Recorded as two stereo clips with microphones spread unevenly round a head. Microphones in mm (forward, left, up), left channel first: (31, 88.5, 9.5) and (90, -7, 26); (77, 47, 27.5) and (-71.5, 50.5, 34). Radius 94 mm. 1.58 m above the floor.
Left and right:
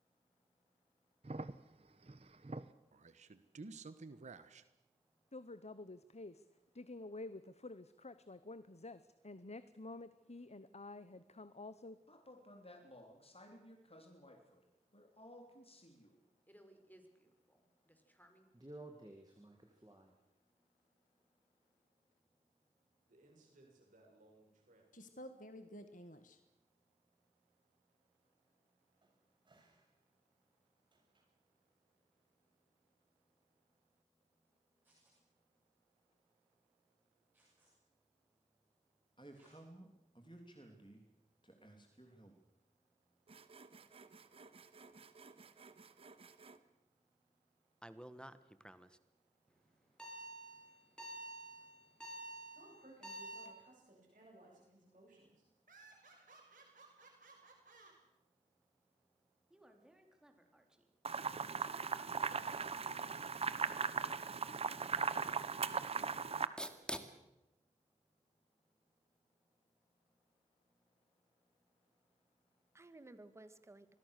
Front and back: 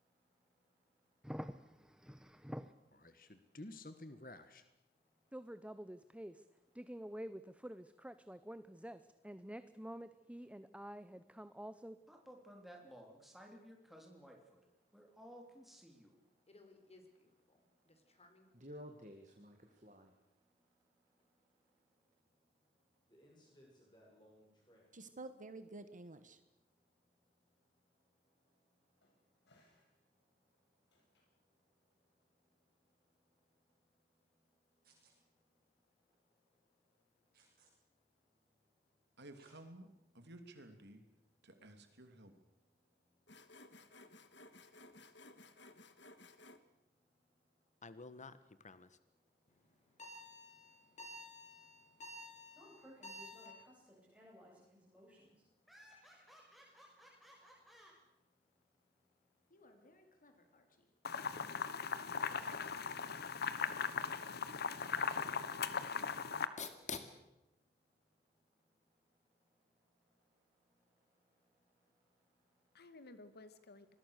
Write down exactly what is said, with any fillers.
I should do something rash. Silver doubled his pace, digging away with the foot of his crutch like one possessed, and next moment he and I had come also. Pop up on that log, side of your cousin Whitefoot, where all can see you. Italy is beautiful. It is charming. Dear old days when I could fly. The incidents of that long trek. She spoke very good English. I have come of your charity to ask your help. I will not, he promised. John Perkins was not accustomed to analyzing his emotions. You are very clever, Archie. I remember once going to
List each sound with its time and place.
1.2 s a crack: 95° right, 0.7 m
2.9 s a man speaking: 50° right, 1.3 m
5.3 s a woman speaking: 95° left, 0.9 m
12.1 s a man speaking: 90° left, 3.5 m
16.5 s a woman speaking: 45° left, 5 m
18.5 s a man speaking: 130° right, 1.8 m
23.1 s a man speaking: 70° right, 7 m
24.9 s a woman speaking: 145° left, 1.4 m
29.0 s a cupboard door: 15° right, 7.5 m
34.8 s tearing paper: 140° right, 7 m
39.2 s a man speaking: 175° right, 3 m
43.3 s sawing: 35° right, 1.3 m
47.8 s a man speaking: 40° left, 1.3 m
49.5 s a bell: 40° left, 7.5 m
52.5 s a woman speaking: 100° right, 9.5 m
55.7 s laughter: 90° right, 6 m
59.5 s a woman speaking: 25° left, 4 m
61.0 s boiling: 25° right, 1.2 m
66.6 s writing: 35° left, 2 m
72.8 s a woman speaking: 10° left, 2 m